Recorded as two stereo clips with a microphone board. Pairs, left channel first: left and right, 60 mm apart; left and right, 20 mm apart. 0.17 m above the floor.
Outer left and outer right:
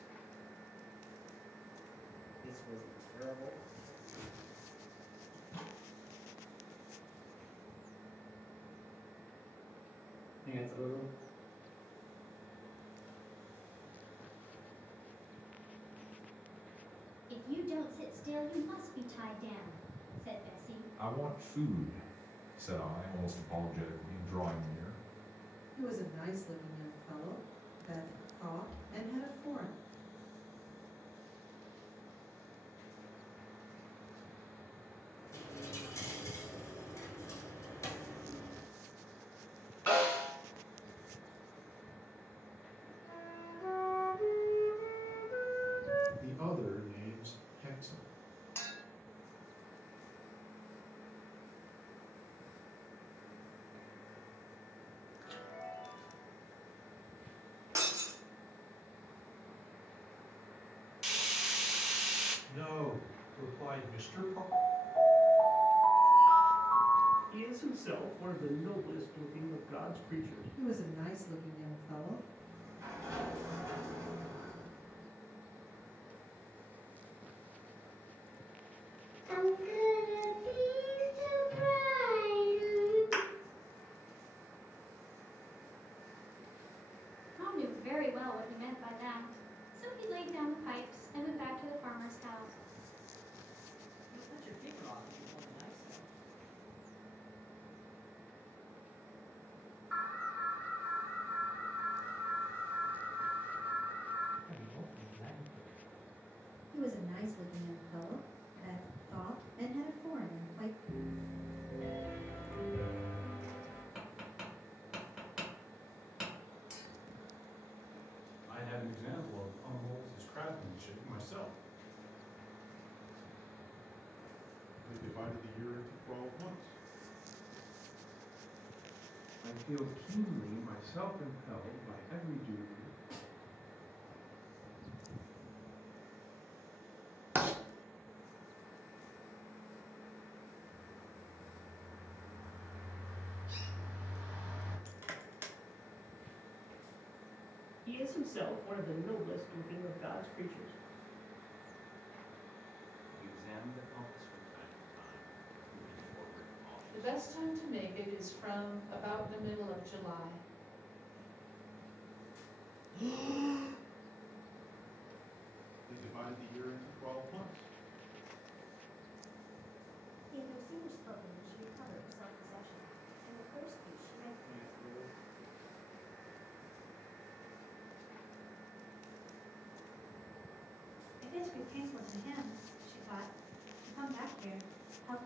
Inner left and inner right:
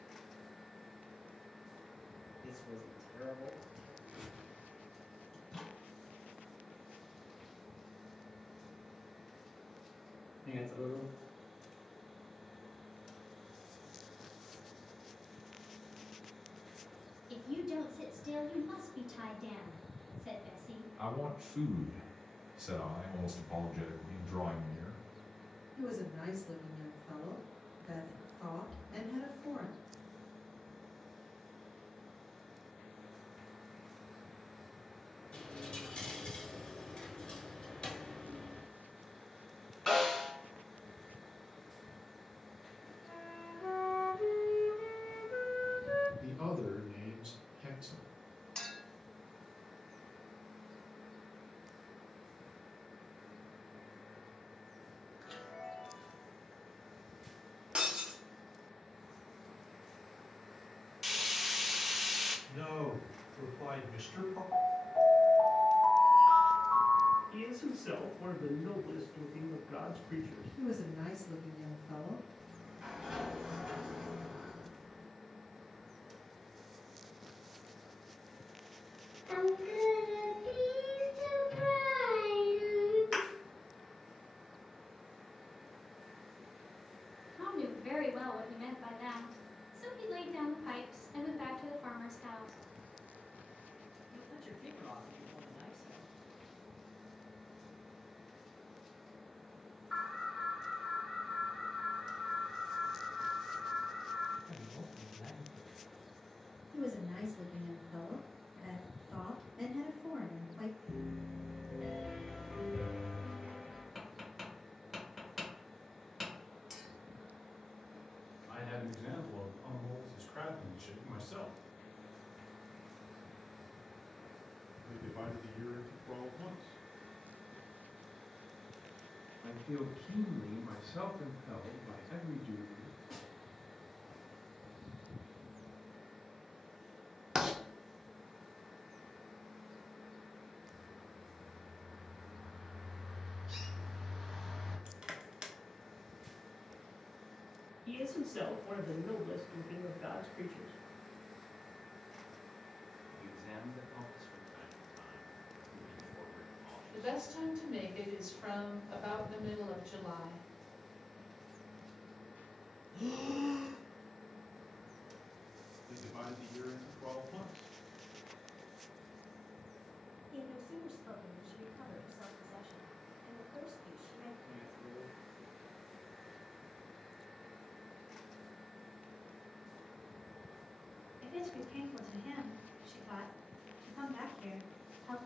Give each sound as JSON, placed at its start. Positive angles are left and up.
{"t": 2.4, "sound": "a man speaking", "side_deg": 0, "distance_m": 1.2}
{"t": 4.0, "sound": "a whoosh", "side_deg": -35, "distance_m": 1.4}
{"t": 5.3, "sound": "a microwave", "side_deg": 40, "distance_m": 1.5}
{"t": 10.4, "sound": "a man speaking", "side_deg": 30, "distance_m": 1.3}
{"t": 17.3, "sound": "a woman speaking", "side_deg": -30, "distance_m": 1.4}
{"t": 21.0, "sound": "a man speaking", "side_deg": -40, "distance_m": 1.5}
{"t": 25.8, "sound": "a woman speaking", "side_deg": 5, "distance_m": 1.6}
{"t": 28.7, "sound": "a splash", "side_deg": -55, "distance_m": 0.5}
{"t": 35.3, "sound": "a dropped coin", "side_deg": 55, "distance_m": 0.9}
{"t": 39.9, "sound": "a snare drum", "side_deg": 30, "distance_m": 1.7}
{"t": 43.0, "sound": "a flute", "side_deg": 80, "distance_m": 0.5}
{"t": 46.2, "sound": "a man speaking", "side_deg": -40, "distance_m": 1.4}
{"t": 48.5, "sound": "a clink", "side_deg": 40, "distance_m": 0.8}
{"t": 55.2, "sound": "a chime", "side_deg": -5, "distance_m": 1.8}
{"t": 57.8, "sound": "breaking glass", "side_deg": -60, "distance_m": 0.6}
{"t": 61.0, "sound": "frying", "side_deg": -10, "distance_m": 0.6}
{"t": 62.5, "sound": "a man speaking", "side_deg": -5, "distance_m": 1.5}
{"t": 64.5, "sound": "an alarm", "side_deg": 25, "distance_m": 1.8}
{"t": 67.3, "sound": "a man speaking", "side_deg": -30, "distance_m": 1.7}
{"t": 70.6, "sound": "a woman speaking", "side_deg": 20, "distance_m": 1.4}
{"t": 72.4, "sound": "a sliding door", "side_deg": -55, "distance_m": 1.4}
{"t": 79.3, "sound": "singing", "side_deg": -5, "distance_m": 1.2}
{"t": 83.1, "sound": "a thud", "side_deg": 0, "distance_m": 1.2}
{"t": 87.4, "sound": "a woman speaking", "side_deg": -15, "distance_m": 1.4}
{"t": 94.1, "sound": "a man speaking", "side_deg": 0, "distance_m": 2.0}
{"t": 99.9, "sound": "an alarm", "side_deg": -10, "distance_m": 0.8}
{"t": 104.5, "sound": "a man speaking", "side_deg": -20, "distance_m": 1.5}
{"t": 106.7, "sound": "a woman speaking", "side_deg": -15, "distance_m": 1.3}
{"t": 110.9, "sound": "a piano", "side_deg": -20, "distance_m": 1.8}
{"t": 114.0, "sound": "tapping", "side_deg": -10, "distance_m": 1.8}
{"t": 116.7, "sound": "a clink", "side_deg": -15, "distance_m": 1.0}
{"t": 118.5, "sound": "a man speaking", "side_deg": 5, "distance_m": 1.2}
{"t": 124.9, "sound": "a man speaking", "side_deg": -10, "distance_m": 1.5}
{"t": 129.4, "sound": "a man speaking", "side_deg": 10, "distance_m": 1.4}
{"t": 133.1, "sound": "a snare drum", "side_deg": 0, "distance_m": 1.8}
{"t": 137.3, "sound": "writing", "side_deg": -35, "distance_m": 0.6}
{"t": 140.7, "sound": "a bird", "side_deg": -20, "distance_m": 1.3}
{"t": 144.9, "sound": "crushing", "side_deg": -45, "distance_m": 0.5}
{"t": 147.8, "sound": "a man speaking", "side_deg": 20, "distance_m": 1.3}
{"t": 153.2, "sound": "a man speaking", "side_deg": -10, "distance_m": 1.3}
{"t": 156.9, "sound": "a woman speaking", "side_deg": -50, "distance_m": 1.6}
{"t": 162.9, "sound": "breathing", "side_deg": -15, "distance_m": 0.8}
{"t": 165.9, "sound": "a man speaking", "side_deg": 0, "distance_m": 1.4}
{"t": 170.3, "sound": "a woman speaking", "side_deg": -30, "distance_m": 1.1}
{"t": 174.5, "sound": "a man speaking", "side_deg": -20, "distance_m": 1.9}
{"t": 181.2, "sound": "a woman speaking", "side_deg": -20, "distance_m": 1.6}